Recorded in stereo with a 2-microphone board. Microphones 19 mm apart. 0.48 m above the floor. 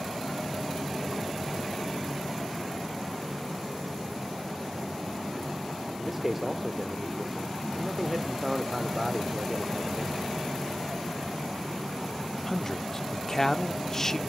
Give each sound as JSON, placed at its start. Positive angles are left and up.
{"t": 6.0, "sound": "a man speaking", "side_deg": -5, "distance_m": 1.4}
{"t": 12.5, "sound": "a man speaking", "side_deg": 25, "distance_m": 0.7}